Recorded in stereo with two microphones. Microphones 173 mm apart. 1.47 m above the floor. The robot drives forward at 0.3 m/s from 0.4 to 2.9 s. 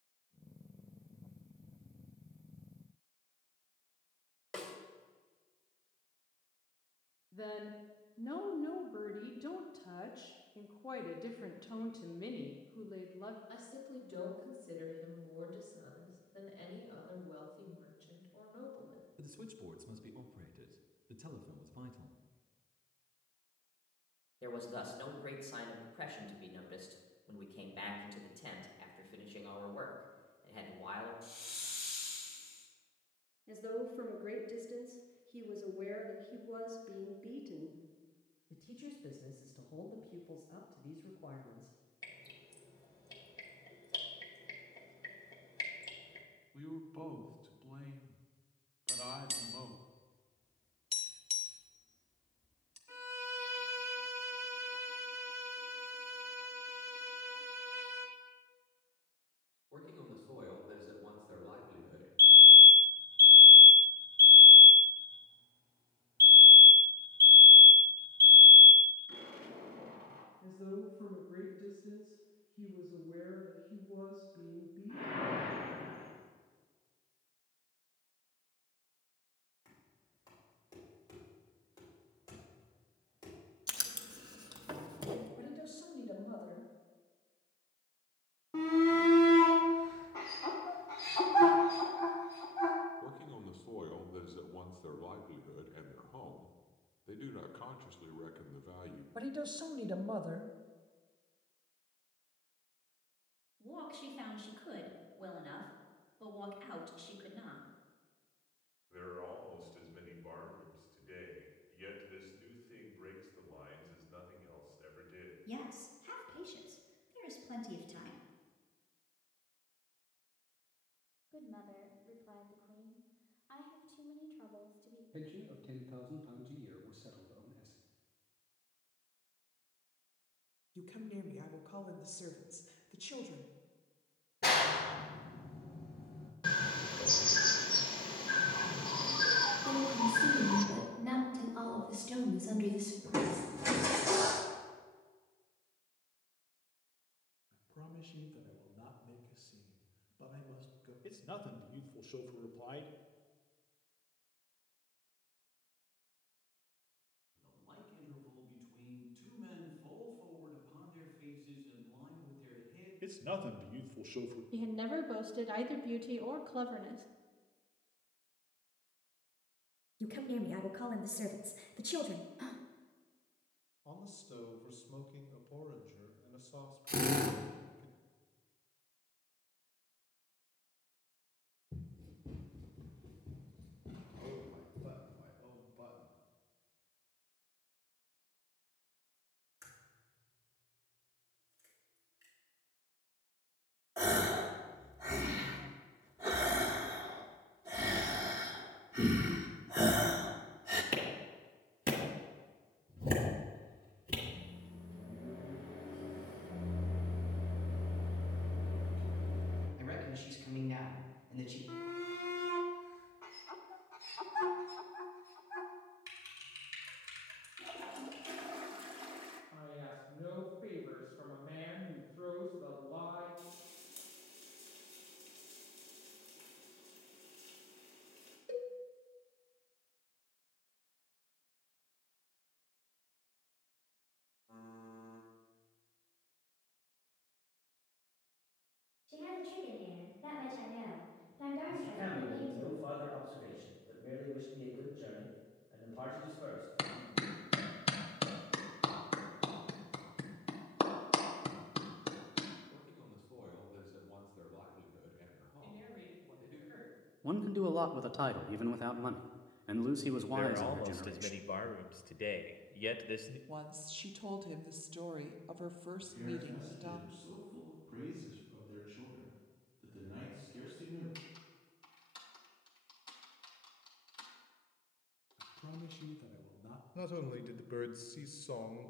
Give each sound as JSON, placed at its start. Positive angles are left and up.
{"t": 4.5, "sound": "a snare drum", "side_deg": 5, "distance_m": 1.3}
{"t": 7.3, "sound": "a woman speaking", "side_deg": 20, "distance_m": 0.6}
{"t": 13.5, "sound": "a woman speaking", "side_deg": 40, "distance_m": 3.0}
{"t": 19.2, "sound": "a man speaking", "side_deg": -55, "distance_m": 0.8}
{"t": 24.4, "sound": "a man speaking", "side_deg": 30, "distance_m": 1.8}
{"t": 31.2, "sound": "a hiss", "side_deg": 60, "distance_m": 2.5}
{"t": 33.5, "sound": "a woman speaking", "side_deg": -55, "distance_m": 2.0}
{"t": 38.5, "sound": "a man speaking", "side_deg": 55, "distance_m": 0.8}
{"t": 42.0, "sound": "dripping", "side_deg": 20, "distance_m": 1.2}
{"t": 46.5, "sound": "a woman speaking", "side_deg": -5, "distance_m": 1.2}
{"t": 48.9, "sound": "tapping", "side_deg": -35, "distance_m": 1.0}
{"t": 52.9, "sound": "a violin", "side_deg": -15, "distance_m": 0.8}
{"t": 59.7, "sound": "a man speaking", "side_deg": -30, "distance_m": 3.5}
{"t": 62.2, "sound": "a fire alarm", "side_deg": -25, "distance_m": 1.1}
{"t": 69.1, "sound": "an explosion", "side_deg": -55, "distance_m": 1.6}
{"t": 70.4, "sound": "a woman speaking", "side_deg": 50, "distance_m": 1.8}
{"t": 74.9, "sound": "a whoosh", "side_deg": 40, "distance_m": 3.5}
{"t": 79.7, "sound": "knocking", "side_deg": 20, "distance_m": 2.5}
{"t": 83.7, "sound": "writing", "side_deg": -25, "distance_m": 0.8}
{"t": 85.4, "sound": "a man speaking", "side_deg": 30, "distance_m": 2.5}
{"t": 88.5, "sound": "a shout", "side_deg": 20, "distance_m": 1.3}
{"t": 93.0, "sound": "a man speaking", "side_deg": 30, "distance_m": 0.9}
{"t": 99.2, "sound": "a man speaking", "side_deg": -25, "distance_m": 0.7}
{"t": 103.6, "sound": "a woman speaking", "side_deg": 0, "distance_m": 2.5}
{"t": 108.9, "sound": "a man speaking", "side_deg": 5, "distance_m": 3.5}
{"t": 115.5, "sound": "a woman speaking", "side_deg": 50, "distance_m": 2.5}
{"t": 121.3, "sound": "a woman speaking", "side_deg": 10, "distance_m": 1.7}
{"t": 125.1, "sound": "a man speaking", "side_deg": -35, "distance_m": 0.9}
{"t": 130.8, "sound": "a woman speaking", "side_deg": 35, "distance_m": 1.2}
{"t": 134.4, "sound": "a clap", "side_deg": 65, "distance_m": 1.5}
{"t": 136.4, "sound": "a bird", "side_deg": 30, "distance_m": 1.0}
{"t": 139.7, "sound": "a woman speaking", "side_deg": -15, "distance_m": 4.0}
{"t": 143.0, "sound": "crushing", "side_deg": -15, "distance_m": 1.5}
{"t": 147.5, "sound": "a man speaking", "side_deg": 60, "distance_m": 1.7}
{"t": 151.0, "sound": "a man speaking", "side_deg": 25, "distance_m": 0.7}
{"t": 157.3, "sound": "a man speaking", "side_deg": -40, "distance_m": 4.0}
{"t": 163.0, "sound": "a man speaking", "side_deg": -50, "distance_m": 0.8}
{"t": 164.5, "sound": "a woman speaking", "side_deg": -30, "distance_m": 0.9}
{"t": 170.0, "sound": "a woman speaking", "side_deg": 65, "distance_m": 1.3}
{"t": 172.4, "sound": "a gasp", "side_deg": -5, "distance_m": 0.7}
{"t": 173.8, "sound": "a man speaking", "side_deg": 40, "distance_m": 1.3}
{"t": 176.9, "sound": "a drill", "side_deg": -60, "distance_m": 0.7}
{"t": 181.7, "sound": "running footsteps", "side_deg": -20, "distance_m": 1.6}
{"t": 184.2, "sound": "a man speaking", "side_deg": -45, "distance_m": 1.1}
{"t": 189.6, "sound": "a crack", "side_deg": -20, "distance_m": 2.5}
{"t": 194.0, "sound": "a gasp", "side_deg": -20, "distance_m": 1.1}
{"t": 200.9, "sound": "a clap", "side_deg": -55, "distance_m": 1.7}
{"t": 204.3, "sound": "a microwave", "side_deg": 25, "distance_m": 2.5}
{"t": 209.8, "sound": "a man speaking", "side_deg": 40, "distance_m": 3.5}
{"t": 211.7, "sound": "a shout", "side_deg": 15, "distance_m": 1.3}
{"t": 216.1, "sound": "typing on a keyboard", "side_deg": -20, "distance_m": 2.5}
{"t": 217.6, "sound": "a toilet flushing", "side_deg": -35, "distance_m": 0.8}
{"t": 219.5, "sound": "a woman speaking", "side_deg": 35, "distance_m": 2.0}
{"t": 223.4, "sound": "frying", "side_deg": -45, "distance_m": 3.5}
{"t": 228.5, "sound": "a cowbell", "side_deg": -45, "distance_m": 0.7}
{"t": 234.5, "sound": "typing on a keyboard", "side_deg": 30, "distance_m": 2.5}
{"t": 239.1, "sound": "a woman speaking", "side_deg": 35, "distance_m": 3.5}
{"t": 241.7, "sound": "a man speaking", "side_deg": 25, "distance_m": 3.5}
{"t": 246.8, "sound": "a clap", "side_deg": 35, "distance_m": 0.6}
{"t": 252.7, "sound": "a man speaking", "side_deg": 55, "distance_m": 3.5}
{"t": 255.6, "sound": "a man speaking", "side_deg": 20, "distance_m": 4.0}
{"t": 257.2, "sound": "a man speaking", "side_deg": -20, "distance_m": 0.5}
{"t": 260.3, "sound": "a man speaking", "side_deg": 55, "distance_m": 0.5}
{"t": 263.5, "sound": "a woman speaking", "side_deg": -30, "distance_m": 0.6}
{"t": 266.0, "sound": "a man speaking", "side_deg": -45, "distance_m": 3.0}
{"t": 271.1, "sound": "typing on a keyboard", "side_deg": 25, "distance_m": 1.3}
{"t": 275.4, "sound": "a man speaking", "side_deg": 75, "distance_m": 0.9}
{"t": 276.9, "sound": "a man speaking", "side_deg": 60, "distance_m": 0.6}